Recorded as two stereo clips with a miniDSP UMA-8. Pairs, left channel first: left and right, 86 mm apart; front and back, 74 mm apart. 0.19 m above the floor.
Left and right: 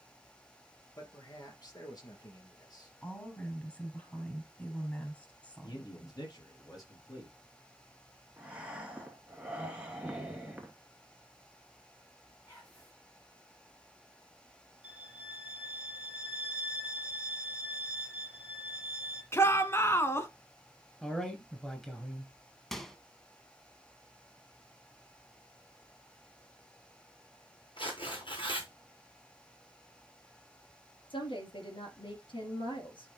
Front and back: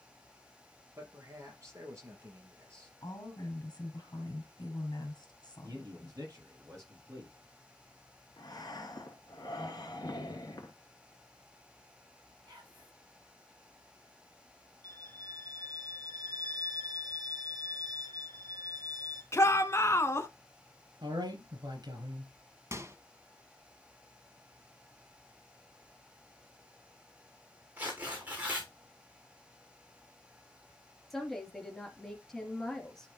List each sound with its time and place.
1.0 s a man speaking: 130° left, 3 m
3.0 s a woman speaking: 15° left, 4 m
5.6 s a man speaking: 135° left, 4.5 m
8.4 s breathing: 15° right, 2 m
12.4 s whispering: 140° left, 7 m
14.8 s a violin: 170° right, 1.9 m
19.3 s a shout: 40° left, 1.4 m
21.0 s a man speaking: 170° left, 2.5 m
22.7 s a microwave: 175° left, 1.2 m
27.8 s tearing paper: 115° left, 5 m
31.1 s a woman speaking: 85° left, 3 m